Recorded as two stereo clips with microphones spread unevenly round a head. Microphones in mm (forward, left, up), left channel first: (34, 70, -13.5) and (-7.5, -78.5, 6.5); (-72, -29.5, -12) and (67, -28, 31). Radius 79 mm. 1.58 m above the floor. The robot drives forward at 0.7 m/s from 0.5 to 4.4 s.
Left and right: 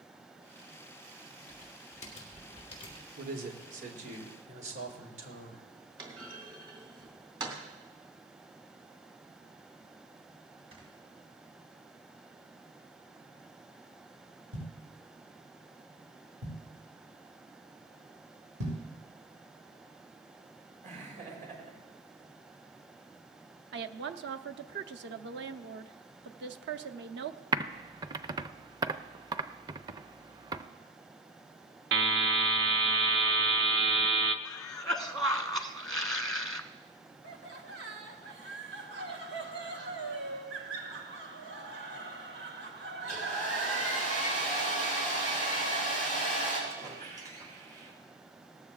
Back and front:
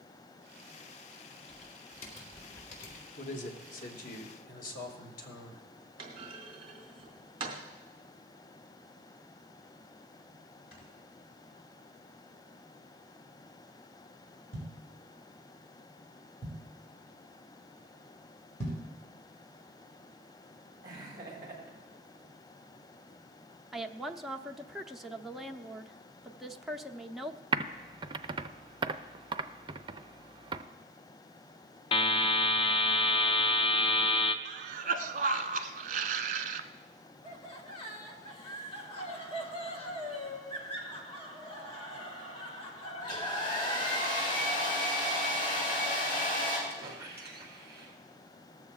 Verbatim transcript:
What is it? Said to you in a softened tone. I at once offered to purchase it of the landlord, but this person made no...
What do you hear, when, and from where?
1.5 s typing on a keyboard: 120° left, 2.5 m; by 3.1 s 135° left, 3 m
3.2 s a man speaking: 140° right, 1.6 m; by 5.6 s 155° right, 2.5 m
6.0 s a clunk: 45° right, 2.5 m
10.7 s snoring: 160° right, 4.5 m
14.5 s a thud: 105° right, 7 m
20.8 s laughter: 65° right, 6 m
23.7 s a woman speaking: 90° right, 0.8 m
27.5 s typing on a keyboard: 45° right, 0.5 m
31.9 s a buzzer: 130° right, 0.6 m
34.5 s a cough: 15° right, 0.9 m
37.2 s laughter: 125° right, 2.5 m
43.0 s a hair dryer: 145° right, 5 m
46.7 s a squeak: 70° right, 6.5 m